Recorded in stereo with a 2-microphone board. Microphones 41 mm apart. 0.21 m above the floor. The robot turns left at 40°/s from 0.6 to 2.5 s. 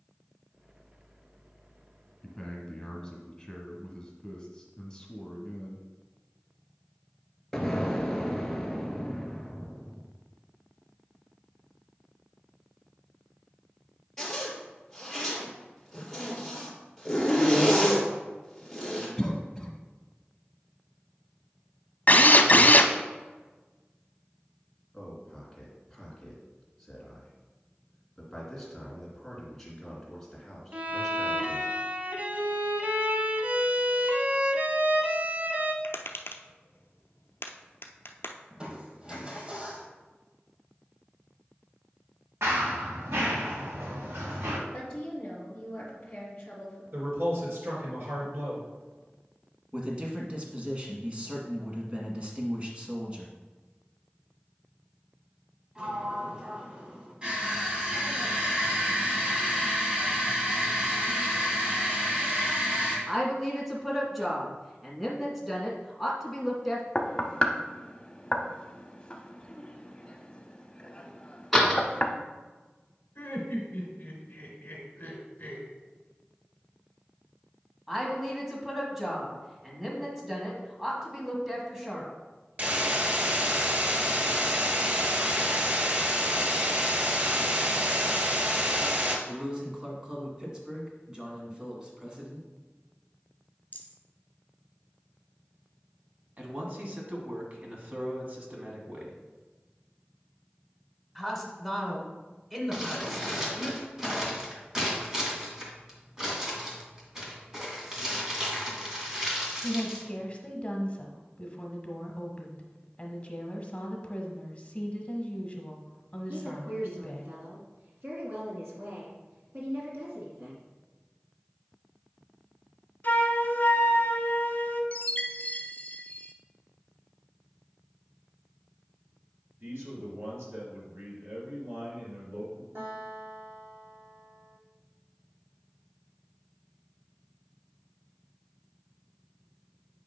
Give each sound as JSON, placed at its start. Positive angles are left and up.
{"t": 2.2, "sound": "a man speaking", "side_deg": 15, "distance_m": 1.3}
{"t": 7.5, "sound": "an explosion", "side_deg": 5, "distance_m": 1.1}
{"t": 14.2, "sound": "a zipper", "side_deg": 10, "distance_m": 2.0}
{"t": 19.2, "sound": "a cough", "side_deg": 15, "distance_m": 1.1}
{"t": 22.1, "sound": "a drill", "side_deg": 45, "distance_m": 0.5}
{"t": 24.9, "sound": "a man speaking", "side_deg": 5, "distance_m": 3.0}
{"t": 30.7, "sound": "a violin", "side_deg": -40, "distance_m": 0.7}
{"t": 35.8, "sound": "tapping", "side_deg": 70, "distance_m": 0.7}
{"t": 38.5, "sound": "crushing", "side_deg": -25, "distance_m": 2.0}
{"t": 42.4, "sound": "running footsteps", "side_deg": -85, "distance_m": 1.9}
{"t": 44.7, "sound": "a woman speaking", "side_deg": 25, "distance_m": 1.9}
{"t": 46.9, "sound": "a man speaking", "side_deg": -60, "distance_m": 2.5}
{"t": 49.7, "sound": "a man speaking", "side_deg": -30, "distance_m": 1.7}
{"t": 55.8, "sound": "a sliding door", "side_deg": -25, "distance_m": 1.9}
{"t": 57.2, "sound": "crushing", "side_deg": -25, "distance_m": 2.0}
{"t": 63.1, "sound": "a woman speaking", "side_deg": -5, "distance_m": 1.7}
{"t": 67.0, "sound": "knocking", "side_deg": 25, "distance_m": 0.7}
{"t": 71.5, "sound": "a door slam", "side_deg": 0, "distance_m": 2.0}
{"t": 73.2, "sound": "laughter", "side_deg": 45, "distance_m": 2.5}
{"t": 77.9, "sound": "a woman speaking", "side_deg": -10, "distance_m": 1.8}
{"t": 82.6, "sound": "a hiss", "side_deg": -40, "distance_m": 1.2}
{"t": 89.3, "sound": "a man speaking", "side_deg": -20, "distance_m": 2.0}
{"t": 93.7, "sound": "a rattle", "side_deg": 40, "distance_m": 1.0}
{"t": 96.4, "sound": "a man speaking", "side_deg": -40, "distance_m": 1.6}
{"t": 101.2, "sound": "a man speaking", "side_deg": -10, "distance_m": 1.0}
{"t": 102.7, "sound": "crumpling", "side_deg": -15, "distance_m": 2.0}
{"t": 109.6, "sound": "a woman speaking", "side_deg": 30, "distance_m": 1.1}
{"t": 116.3, "sound": "a woman speaking", "side_deg": -55, "distance_m": 2.5}
{"t": 123.0, "sound": "a flute", "side_deg": 50, "distance_m": 0.7}
{"t": 124.9, "sound": "a chime", "side_deg": 40, "distance_m": 0.5}
{"t": 129.6, "sound": "a man speaking", "side_deg": -70, "distance_m": 3.5}
{"t": 132.8, "sound": "a guitar", "side_deg": -80, "distance_m": 3.5}